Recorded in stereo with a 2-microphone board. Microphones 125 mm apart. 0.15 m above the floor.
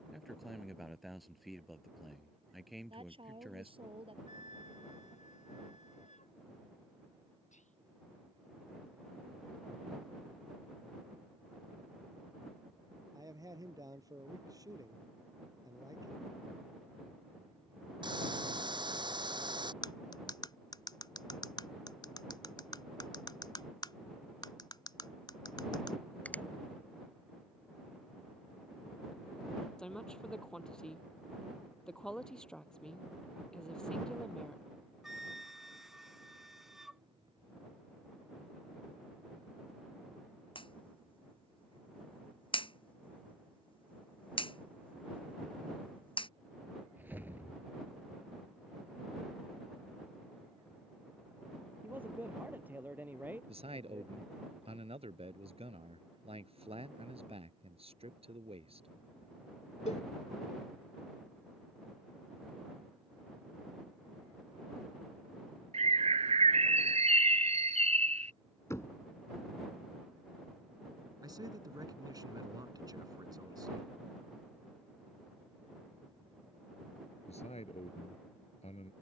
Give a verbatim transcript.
After climbing about a thousand feet above the plane, I came to That a child was picturesque. sold at I have had him down for a week shooting and like him. So much for the quantity. The quality strikes me as of singular merit. He was a good-hearted tailor at any rate. Beside Odin, on another bed, was Gunnar, lying flat on his back and stripped to the waist. I say that the recognition meant a lot to Jeff Ritzells. Beside Odin, on an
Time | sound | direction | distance
0.1 | a man speaking | centre (ahead or behind) | ?
2.9 | a woman speaking | 45° right (ahead or behind) | ?
4.3 | a flute | 70° left (ahead or behind) | ?
7.5 | whispering | 75° left (ahead or behind) | ?
13.1 | a man speaking | 30° right (ahead or behind) | ?
18.0 | a hiss | 40° right (ahead or behind) | ?
19.8 | cutlery clinking | 35° left (ahead or behind) | ?
26.2 | a finger snap | 15° left (ahead or behind) | ?
29.8 | a woman speaking | 5° left (ahead or behind) | ?
35.0 | a flute | centre (ahead or behind) | ?
40.5 | a clap | 45° left (ahead or behind) | ?
47.0 | a whoosh | 15° right (ahead or behind) | ?
51.8 | a man speaking | 15° right (ahead or behind) | ?
53.5 | a man speaking | 50° right (ahead or behind) | ?
59.9 | a cowbell | 65° left (ahead or behind) | ?
65.7 | a bird | 65° right (ahead or behind) | ?
68.7 | knocking | 25° left (ahead or behind) | ?
71.2 | a man speaking | 30° right (ahead or behind) | ?
77.3 | a man speaking | 60° left (ahead or behind) | ?